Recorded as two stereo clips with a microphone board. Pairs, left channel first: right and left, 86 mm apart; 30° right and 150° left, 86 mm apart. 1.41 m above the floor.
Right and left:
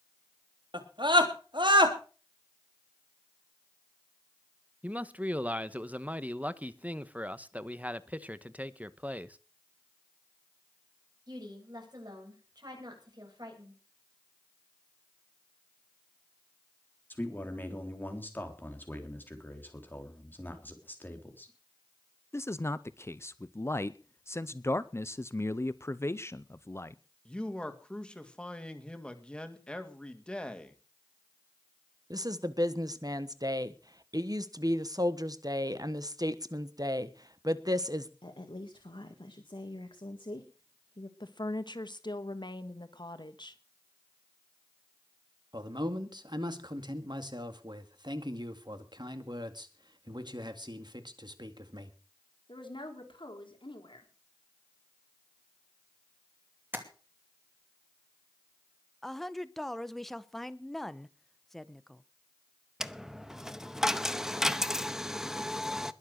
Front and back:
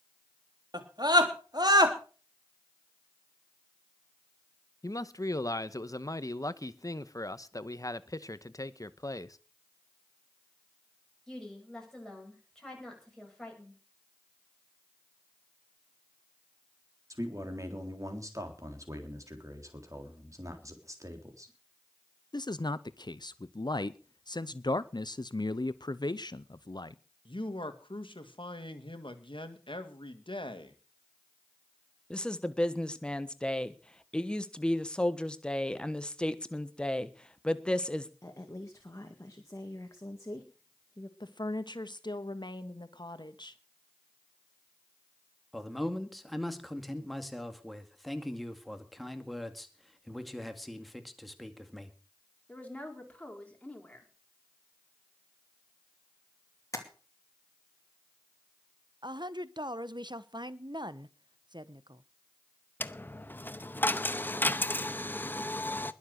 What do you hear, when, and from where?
0.7 s a scream: 110° left, 3 m
4.8 s a man speaking: 15° left, 0.9 m
11.3 s a woman speaking: 55° left, 8 m
17.1 s a man speaking: 160° right, 3.5 m
22.3 s a man speaking: 40° right, 0.6 m
27.2 s a man speaking: 15° right, 2 m
32.1 s a woman speaking: 50° left, 1.3 m
38.2 s a woman speaking: 85° right, 1.9 m
41.2 s a woman speaking: 65° right, 1.4 m
45.5 s a man speaking: 60° left, 2 m
52.5 s a woman speaking: 105° right, 3.5 m
56.7 s tapping: 20° left, 2.5 m
59.0 s a woman speaking: straight behind, 1.0 m
62.8 s a dropped coin: 10° left, 0.7 m